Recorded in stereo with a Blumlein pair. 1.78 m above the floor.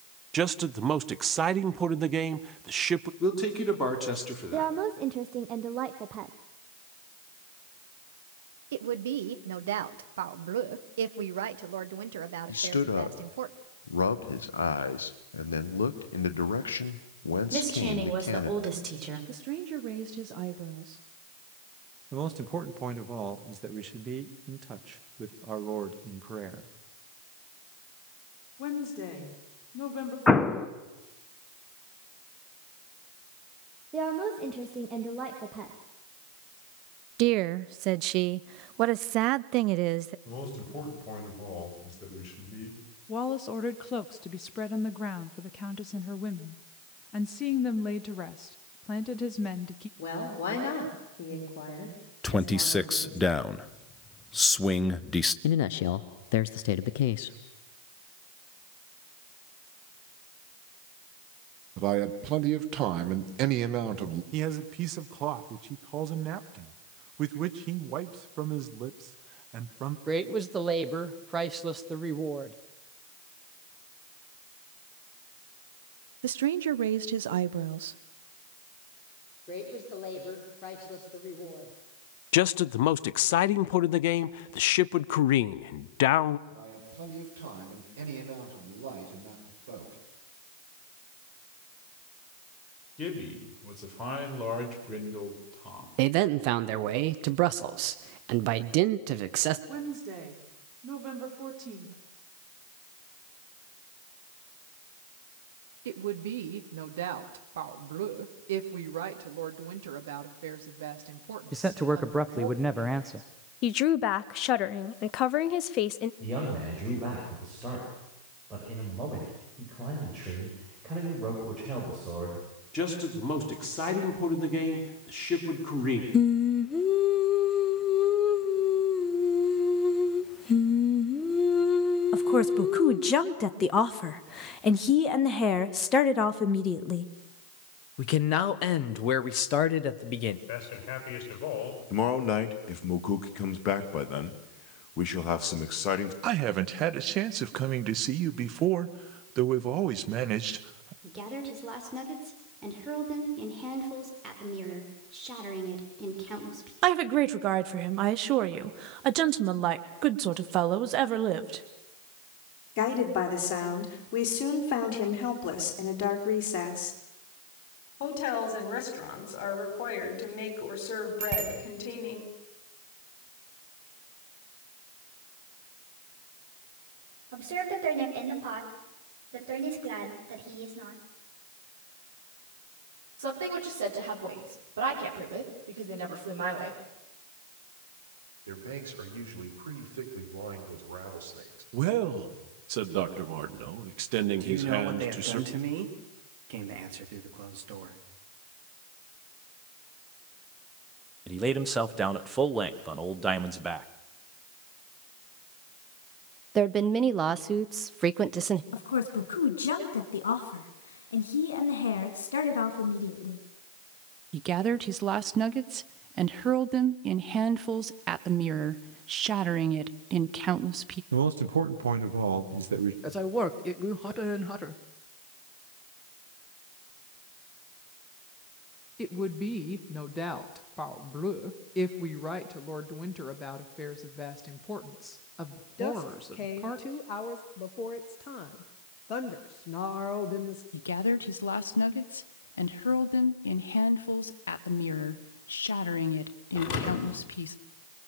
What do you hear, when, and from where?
0.3 s a man speaking: 20° right, 0.8 m
3.2 s a man speaking: 10° left, 4.5 m
4.5 s a woman speaking: 35° right, 1.3 m
8.7 s a woman speaking: 60° right, 1.5 m
12.5 s a man speaking: 70° left, 1.5 m
17.5 s a woman speaking: 20° right, 6.5 m
19.3 s a woman speaking: 40° right, 1.8 m
22.1 s a man speaking: 25° right, 2.5 m
28.6 s a woman speaking: 35° left, 5 m
30.3 s an explosion: 15° left, 1.4 m
33.9 s a woman speaking: 15° right, 3 m
37.2 s a woman speaking: 40° right, 0.6 m
40.2 s a man speaking: 25° left, 8.5 m
43.1 s a woman speaking: 25° left, 1.1 m
50.0 s a woman speaking: 45° left, 4 m
52.2 s a man speaking: 15° left, 1.0 m
55.4 s a man speaking: 50° left, 0.7 m
61.8 s a man speaking: 35° right, 2.0 m
64.3 s a man speaking: 35° right, 1.5 m
70.1 s a woman speaking: 15° right, 1.4 m
76.2 s a woman speaking: 60° right, 1.0 m
79.5 s a woman speaking: 20° left, 5 m
82.3 s a man speaking: 50° left, 0.7 m
86.5 s a man speaking: 60° right, 6 m
93.0 s a man speaking: 10° left, 7.5 m
96.0 s a man speaking: 45° right, 0.9 m
99.7 s a woman speaking: 30° right, 6 m
105.8 s a woman speaking: 60° right, 2.5 m
111.5 s a man speaking: 5° right, 1.2 m
113.6 s a woman speaking: 40° left, 0.9 m
116.2 s a man speaking: 15° right, 9 m
122.7 s a man speaking: 20° left, 4.5 m
126.1 s singing: 20° left, 0.9 m
132.1 s a woman speaking: 25° left, 1.4 m
138.0 s a man speaking: 40° left, 1.4 m
140.5 s a man speaking: 40° left, 7.5 m
141.9 s a man speaking: 35° left, 2.5 m
146.2 s a man speaking: 35° right, 1.6 m
151.0 s a woman speaking: 10° right, 5.5 m
156.8 s a woman speaking: 35° right, 1.6 m
162.8 s a woman speaking: 45° left, 5 m
168.0 s a woman speaking: 45° left, 6.5 m
171.2 s a bicycle bell: 35° right, 6.5 m
177.3 s a woman speaking: 55° right, 8 m
183.2 s a woman speaking: 65° right, 5 m
188.5 s a man speaking: 70° right, 5.5 m
191.7 s a man speaking: 50° right, 2.5 m
194.4 s a man speaking: 50° right, 3.5 m
201.3 s a man speaking: 10° right, 1.6 m
206.6 s a woman speaking: 20° right, 1.1 m
208.7 s a woman speaking: 65° left, 3 m
214.3 s a woman speaking: 25° right, 1.0 m
221.1 s a man speaking: 70° right, 1.3 m
223.0 s a man speaking: 5° left, 2 m
229.0 s a woman speaking: 10° left, 2.0 m
235.8 s a woman speaking: 35° left, 1.8 m
240.7 s a woman speaking: 70° left, 1.3 m
246.6 s a thud: 35° left, 3.5 m